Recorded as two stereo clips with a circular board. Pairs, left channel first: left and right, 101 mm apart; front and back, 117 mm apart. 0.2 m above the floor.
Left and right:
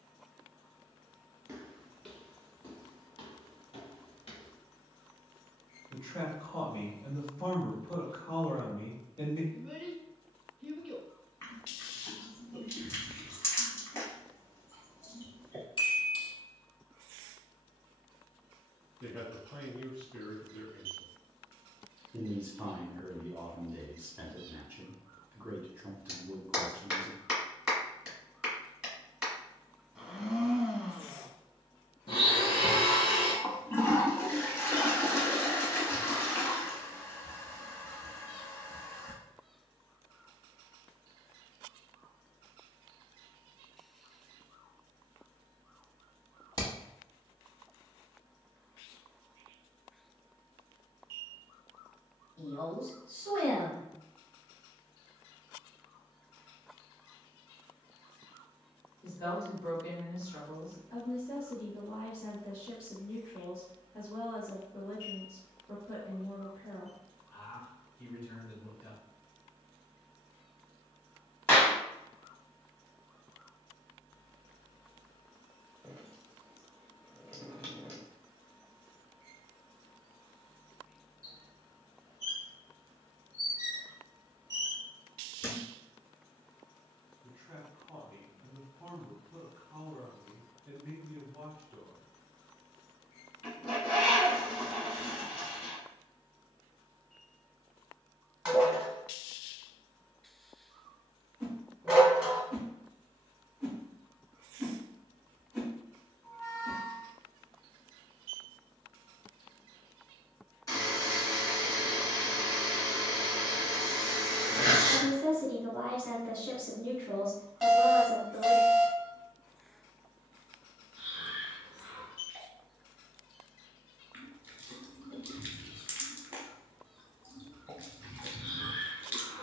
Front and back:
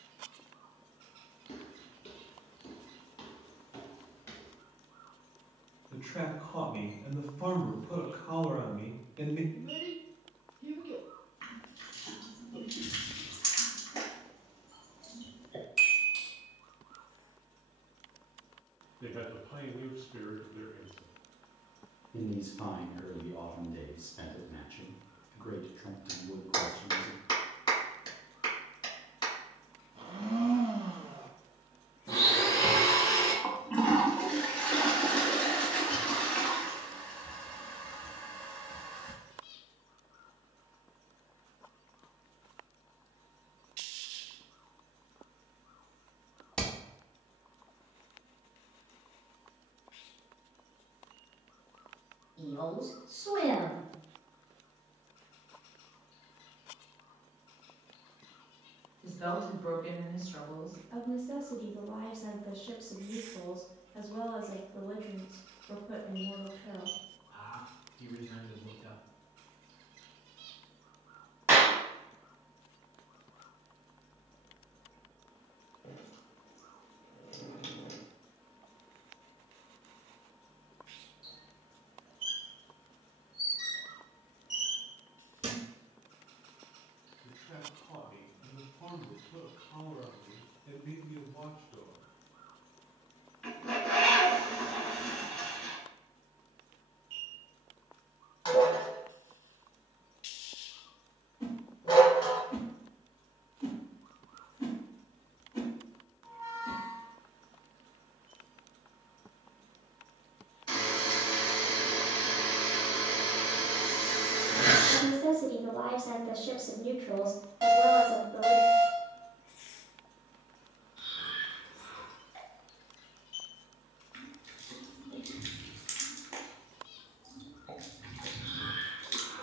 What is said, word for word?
The trap caught me, and the farmer put a collar on me and made... Ready? Here we go. They had the pioneer spirit of their ancestors. In these fine early autumn days spent at Matching, the great trumpeted wood questions. Eels swim. His belt is broken in his struggles. Of necessity, the lives of the ships of neutrals, as well as of belligerents, were put in mortal peril. Ah, he returned and looked up. Necessity, the lives of the ships of neutrals, as well as of belligerents.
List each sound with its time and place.
1.5 s footsteps: 20° right, 0.9 m; by 4.6 s 70° left, 1.6 m
5.9 s a man speaking: 105° left, 1.5 m
9.5 s a child speaking: 170° right, 0.7 m
11.4 s crushing: 35° left, 1.3 m
15.8 s a chime: 90° left, 1.0 m
19.0 s a man speaking: 160° left, 1.5 m
22.1 s a man speaking: 45° right, 1.2 m
26.1 s a clap: 10° right, 1.6 m
29.9 s a blender: 175° right, 0.6 m
32.1 s a blender: 55° left, 0.8 m
33.4 s a toilet flushing: 65° left, 0.7 m
46.6 s hammering: 80° left, 0.7 m
52.4 s a woman speaking: 45° left, 1.3 m
59.0 s a woman speaking: 100° left, 1.7 m
60.9 s a woman speaking: 75° left, 1.2 m
67.3 s a man speaking: 20° left, 1.5 m
71.5 s a clap: 140° left, 0.8 m
75.8 s dripping: 15° left, 1.3 m
81.2 s a squeak: 100° right, 1.0 m
85.4 s a thud: 155° left, 0.5 m
87.2 s a man speaking: 45° right, 1.3 m
93.4 s a bird: 85° left, 0.9 m
98.5 s dishes clattering: 15° right, 1.0 m
101.4 s a whoosh: 5° right, 1.8 m
106.2 s a squeak: 125° left, 0.6 m
110.7 s a buzzer: 45° left, 1.7 m
114.9 s a woman speaking: 25° left, 1.3 m
117.6 s an alarm: straight behind, 0.7 m
121.0 s breathing: 25° right, 0.9 m
122.3 s a pop: 5° right, 1.9 m
124.1 s crushing: 140° right, 0.8 m
128.4 s breathing: 60° left, 1.3 m